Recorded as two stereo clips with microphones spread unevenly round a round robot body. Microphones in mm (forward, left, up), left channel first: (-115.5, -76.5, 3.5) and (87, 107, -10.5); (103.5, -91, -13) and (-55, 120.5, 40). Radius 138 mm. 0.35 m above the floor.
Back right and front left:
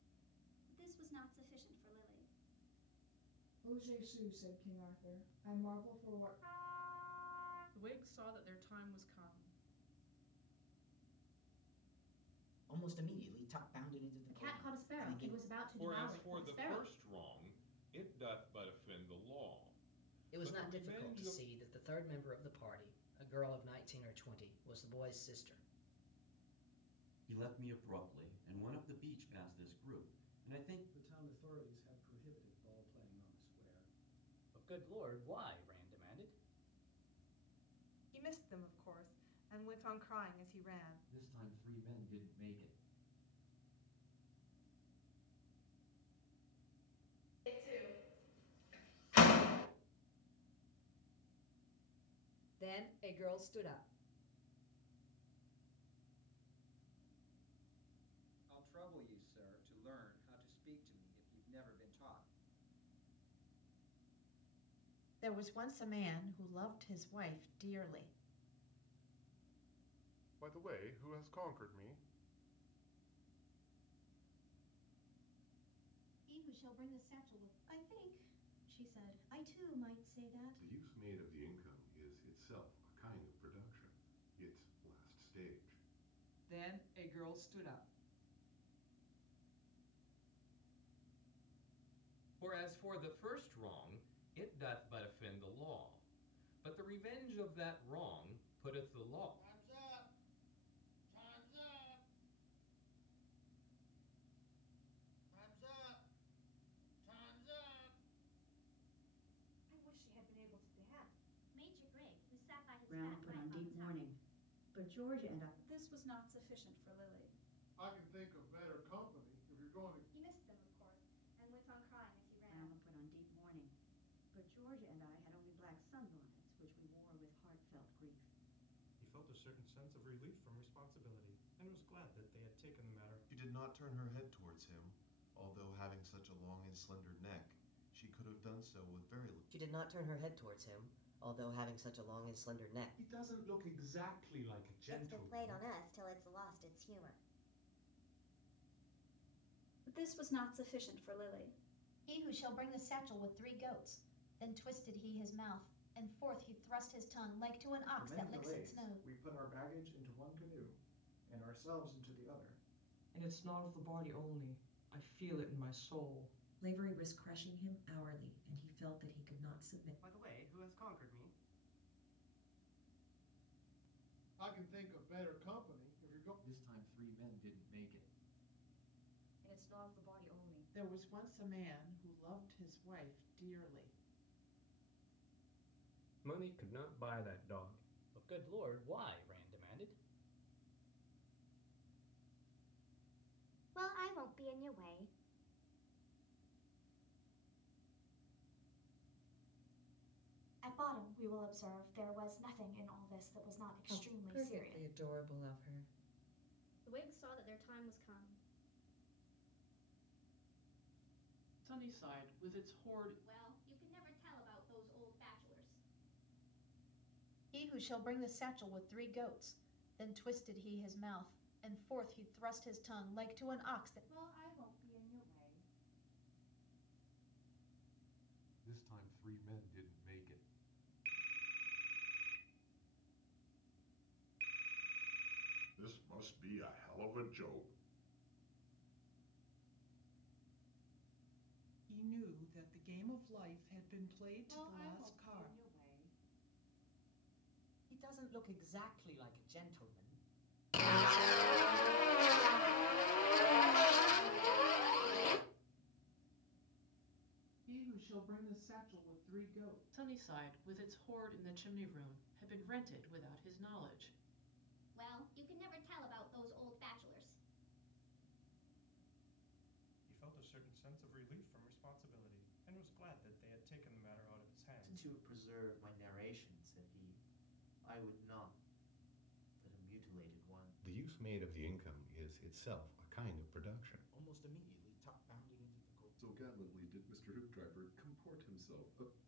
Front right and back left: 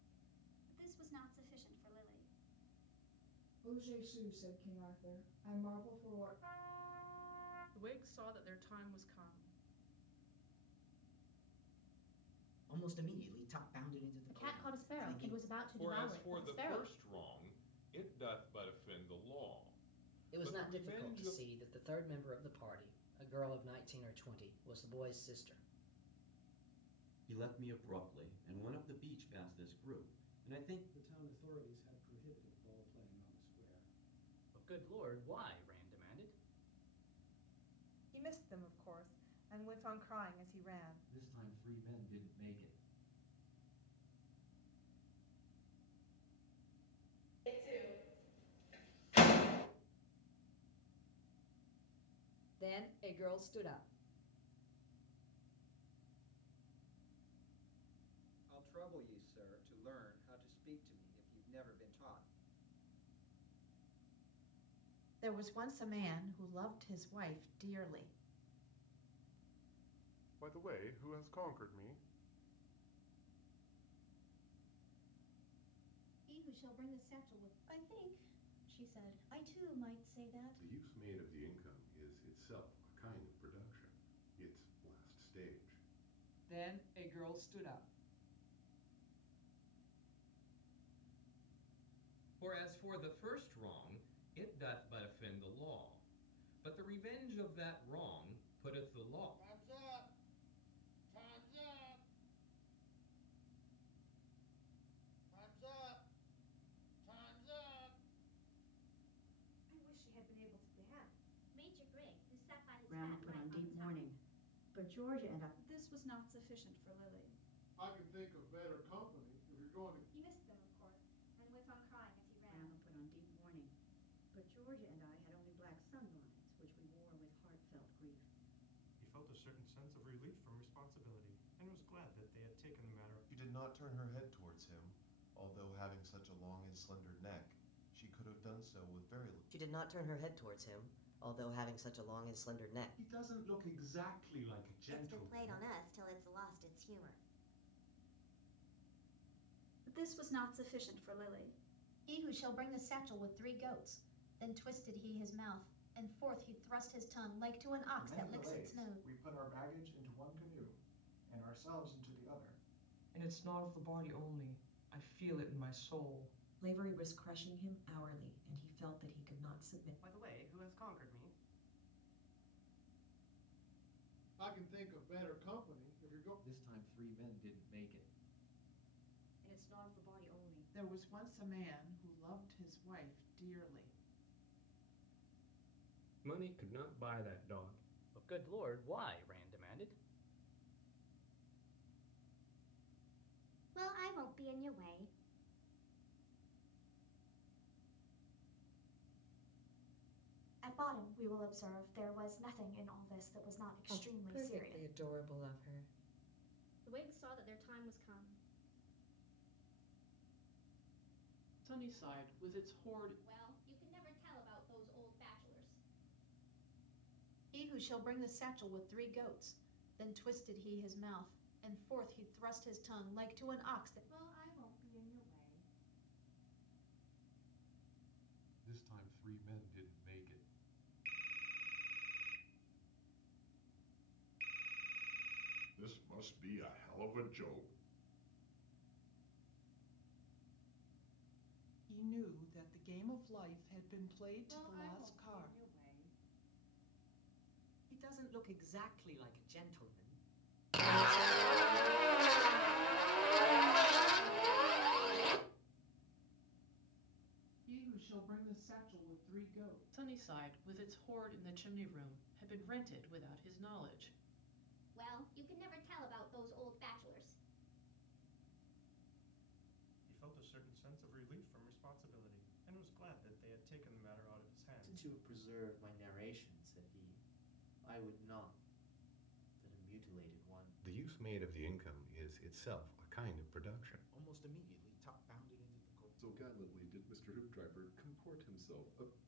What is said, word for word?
But this was not sufficient for Lily. "O Jesu," said King Arthur, "I marvel for what—" The Whigs saw that their time was come. Almost immediately Top bounded into the A cat caught a sparrow and was about to devour it. For as for the first wrong, it doth but offend the law. It was not difficult to see that the third member of the party, a girl of nineteen or twenty, was the boy's sister. He left me abruptly and went up the beach past this group, and I think the town authorities had prohibited ball playing on the square. But good Lord, why? Rand demanded. He missed them, of course, and went on crying as he ran. This time three men didn't make it. Take two. Then a girl stood up. I'll trouble ye, sir, to learn how to speak to me if you've never been taught. There was once a man who loved his wife dearly. By the way, who has conquered me? He who shall bring the satchel with... I think, she said, I too might say that. The use made of the income is itself a kind of production. Its last stage. Then a girl stood up. For as for the first wrong, it doth but offend the law. But the revenge of that wrong putteth the law. Time's up! Time's up! Time's up! Time's up! I wish she had been able to dance. Major Gray, who sat by his Grandma put on deep mourning, but Georgia and I... This was not sufficient for Lily. I can think of better company if you're going to... He missed them, of course, and went on crying as he ran. Grandma put on deep mourning, but Georgia and I had only black sunbonnets, which we wore with heartfelt grief. He felt a certain sense of relief from responsibility, and was glad that they had taken the matter. She did not turn her head towards him, although having such a long and slender neck, she could have done so with very little. She did not turn her head towards him, although having such a long and slender neck. He doesn't look exactly like a gentleman. It's been played on us till it's lost its humor. But this was not sufficient for Lily. He who shall bring the satchel with three goats. Then twisted he his mouth, and forth he thrust his tongue like to an ox that licks its nose. We put our baggage into one canoe, and ourselves into the other. And it's not of the body only. I feel it in my soul. Slavery was crushing him hourly, and he felt that he could not submit. By the way, who has conquered me? I can think of better company if you're going... This time three men didn't make it. And it's not of the body only. There was once a man who loved his wife dearly. Money could not buy that dog. But good Lord, why? Rand demanded. Well, I won't be in your way. At bottom, we will observe, there was nothing in all this that was not extremely serious. How perfectly adorable of her. The Whigs saw that their time was come. Sunnyside, with its hoard... Well, you can never tell about those old bachelors. He who shall bring the satchel with three goats. Then twisted he his mouth, and forth he thrust his tongue like to an ox that... Well, I won't be in your way. This time three men didn't make it. This must be a hell of a joke. He knew that the game of life had been played to well, the last card. He doesn't look exactly like a gentleman. He who shall bring the satchel with three goats. Sunnyside, with its hoard in the chimney room, had been rented without his knowledge. Well, you can never tell about those old bachelors. He felt a certain sense of relief from responsibility, and was glad that they had taken the matter out of his hands. Since you would preserve my narration, said he, I would not, but a mutilated one. The use made of the income is itself a kind of production. Almost immediately, Top bounded into the court. So gallantly did Mister Hoopdriver comport himself.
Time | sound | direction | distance
0.7 | a woman speaking | 110° left | 3 m
3.6 | a woman speaking | 95° left | 5 m
6.4 | a trumpet | 85° left | 4.5 m
7.8 | a woman speaking | 80° left | 1.5 m
12.7 | a man speaking | 80° right | 1.7 m
14.3 | a woman speaking | 5° left | 1.4 m
15.8 | a man speaking | 10° right | 1.7 m
20.3 | a man speaking | 155° right | 1.1 m
27.3 | a man speaking | 90° left | 5.5 m
30.9 | a man speaking | 75° left | 5 m
34.5 | a man speaking | 105° left | 1.9 m
38.1 | a woman speaking | 150° right | 1.3 m
41.1 | a man speaking | 85° left | 6 m
47.5 | a door slam | 105° right | 1.2 m
52.6 | a woman speaking | 90° right | 0.9 m
58.5 | a man speaking | 85° left | 4 m
65.2 | a woman speaking | straight behind | 1.4 m
70.4 | a man speaking | 45° right | 0.8 m
76.3 | a woman speaking | 85° left | 7 m
77.7 | a woman speaking | 55° left | 2.5 m
80.6 | a man speaking | 55° left | 4.5 m
86.5 | a woman speaking | 35° left | 3 m
92.4 | a man speaking | 100° right | 1.8 m
99.4 | a man speaking | 75° left | 7 m
105.3 | a man speaking | 110° right | 1.7 m
109.7 | a woman speaking | 80° left | 5.5 m
111.5 | a woman speaking | 55° left | 5 m
112.9 | a woman speaking | 90° left | 3.5 m
115.6 | a woman speaking | 65° left | 4.5 m
117.8 | a man speaking | 60° left | 4 m
120.1 | a woman speaking | 50° left | 5.5 m
122.5 | a woman speaking | 70° left | 5.5 m
129.0 | a man speaking | 110° left | 3 m
133.3 | a man speaking | 115° right | 1.7 m
139.5 | a man speaking | 15° right | 1.1 m
143.0 | a man speaking | 90° left | 4 m
144.9 | a woman speaking | 150° left | 1.2 m
149.9 | a woman speaking | 155° left | 1.5 m
152.1 | a woman speaking | 160° left | 2.5 m
158.0 | a man speaking | 100° left | 3 m
163.1 | a woman speaking | 110° left | 3 m
166.6 | a woman speaking | 95° left | 4.5 m
170.0 | a man speaking | 40° left | 3.5 m
174.4 | a man speaking | 60° left | 5.5 m
176.4 | a man speaking | 60° left | 5.5 m
179.4 | a woman speaking | 60° left | 5 m
180.7 | a woman speaking | 45° left | 4.5 m
186.2 | a man speaking | 155° left | 0.9 m
188.2 | a man speaking | 5° left | 0.9 m
193.8 | a woman speaking | 140° left | 1.1 m
200.6 | a woman speaking | 40° left | 3.5 m
203.9 | a woman speaking | 65° left | 1.3 m
206.9 | a woman speaking | 170° right | 1.2 m
211.7 | a woman speaking | 55° left | 4 m
213.2 | a woman speaking | 75° left | 2 m
217.5 | a woman speaking | 135° left | 1.7 m
224.1 | a woman speaking | 90° left | 4.5 m
228.6 | a man speaking | 145° left | 2 m
231.1 | a phone ringing | 65° left | 1.2 m
235.8 | a man speaking | 80° left | 3 m
241.9 | a woman speaking | straight ahead | 1.7 m
244.5 | a woman speaking | 80° left | 6 m
247.9 | a man speaking | 110° left | 2 m
250.7 | a zipper | 120° right | 1.3 m
257.7 | a woman speaking | 85° left | 3 m
259.9 | a woman speaking | 80° left | 2 m
264.9 | a woman speaking | 70° left | 5 m
270.1 | a man speaking | 165° left | 2.5 m
274.8 | a man speaking | 60° left | 5 m
280.8 | a man speaking | 65° left | 1.2 m
284.1 | a man speaking | 110° right | 1.5 m
286.2 | a man speaking | 90° left | 3 m